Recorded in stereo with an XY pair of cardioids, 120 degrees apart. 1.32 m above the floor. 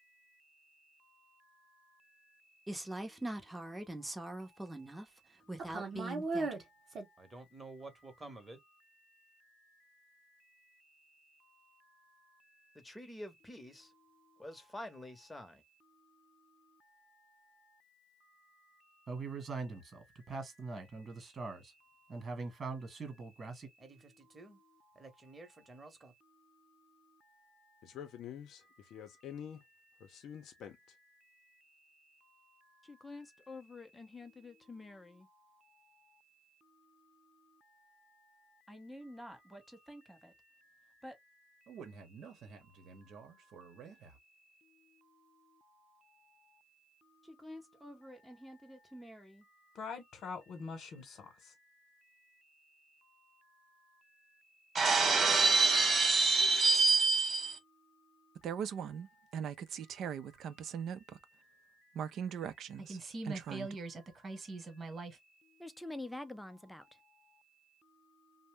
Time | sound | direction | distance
2.7 | a woman speaking | 5° right | 0.8 m
5.6 | a woman speaking | 50° right | 1.1 m
7.2 | a man speaking | 20° right | 1.0 m
12.8 | a man speaking | 10° left | 0.8 m
19.1 | a man speaking | 30° right | 1.4 m
23.8 | a man speaking | 20° right | 1.0 m
27.8 | a man speaking | 60° left | 0.6 m
32.8 | a woman speaking | 15° left | 0.5 m
38.7 | a woman speaking | 5° right | 1.0 m
41.7 | a man speaking | 55° right | 0.9 m
47.2 | a woman speaking | 5° right | 0.7 m
49.8 | a woman speaking | 50° left | 1.0 m
54.8 | breaking glass | 35° right | 1.3 m
58.4 | a woman speaking | 60° right | 0.5 m
62.8 | a woman speaking | 35° right | 1.3 m
65.6 | a woman speaking | 5° left | 0.5 m